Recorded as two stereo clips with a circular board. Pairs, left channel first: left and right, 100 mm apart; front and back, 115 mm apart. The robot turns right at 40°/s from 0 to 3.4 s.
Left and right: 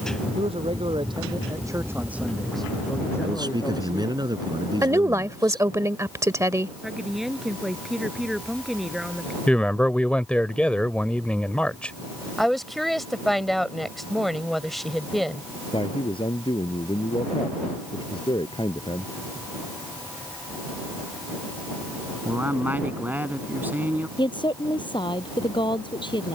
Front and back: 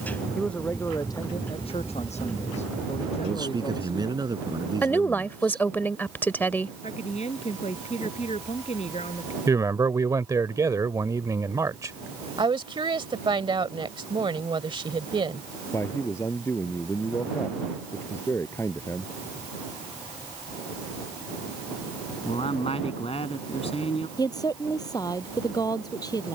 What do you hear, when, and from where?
0.3 s a man speaking: 85° right; by 4.2 s 35° left
3.2 s a man speaking: 140° right; by 5.7 s 130° right
4.8 s a woman speaking: 60° right
6.8 s a woman speaking: 5° right
9.5 s a man speaking: 155° left
12.4 s a woman speaking: 175° left
15.7 s a man speaking: 65° left
22.2 s a man speaking: 20° right
24.2 s a woman speaking: 55° left